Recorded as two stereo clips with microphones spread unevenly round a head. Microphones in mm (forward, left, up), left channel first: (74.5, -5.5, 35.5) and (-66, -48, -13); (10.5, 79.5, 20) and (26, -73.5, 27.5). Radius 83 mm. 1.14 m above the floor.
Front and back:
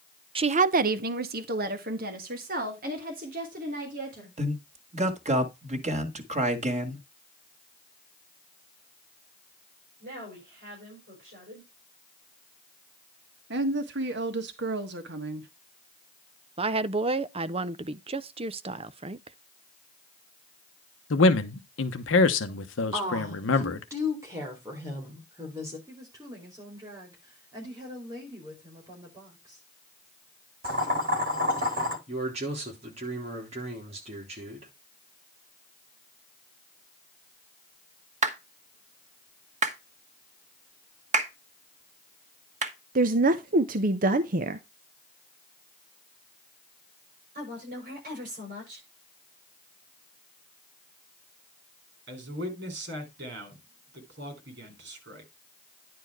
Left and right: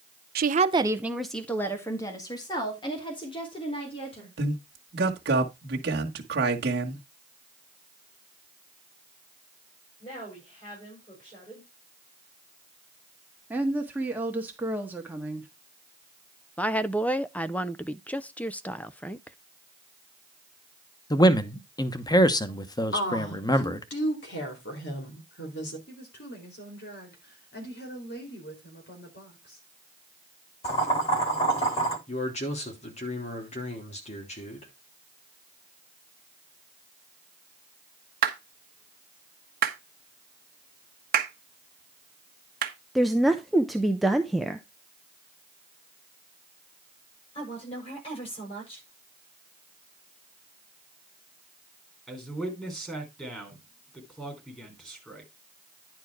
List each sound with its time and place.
0.3 s a woman speaking: 115° right, 0.7 m; by 4.3 s 155° left, 4 m
4.4 s a man speaking: 120° right, 1.8 m
10.0 s a woman speaking: 160° left, 5.5 m
13.5 s a woman speaking: 165° right, 1.6 m
16.6 s a woman speaking: 175° left, 0.6 m
21.1 s a man speaking: 35° left, 1.0 m
22.9 s a woman speaking: 125° left, 3.5 m
25.9 s a woman speaking: 125° left, 4.5 m
30.6 s boiling: 155° left, 8.5 m
32.1 s a man speaking: 150° left, 3.5 m
38.2 s a clap: 125° right, 1.4 m
43.0 s a woman speaking: 175° right, 0.7 m
47.4 s a woman speaking: 155° left, 6.5 m
52.1 s a man speaking: straight behind, 3.5 m